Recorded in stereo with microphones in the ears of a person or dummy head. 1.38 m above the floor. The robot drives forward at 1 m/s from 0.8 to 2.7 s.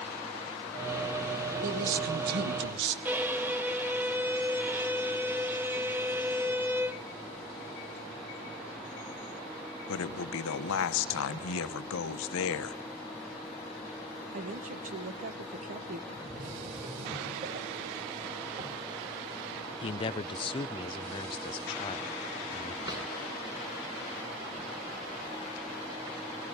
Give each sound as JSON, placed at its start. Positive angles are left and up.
{"t": 1.6, "sound": "a man speaking", "side_deg": -40, "distance_m": 3.0}
{"t": 3.0, "sound": "a violin", "side_deg": -5, "distance_m": 1.0}
{"t": 9.9, "sound": "a man speaking", "side_deg": 70, "distance_m": 1.3}
{"t": 14.3, "sound": "a woman speaking", "side_deg": -45, "distance_m": 1.5}
{"t": 16.1, "sound": "a splash", "side_deg": -35, "distance_m": 3.0}
{"t": 19.8, "sound": "a man speaking", "side_deg": 20, "distance_m": 0.5}
{"t": 22.9, "sound": "a drawer", "side_deg": -20, "distance_m": 5.0}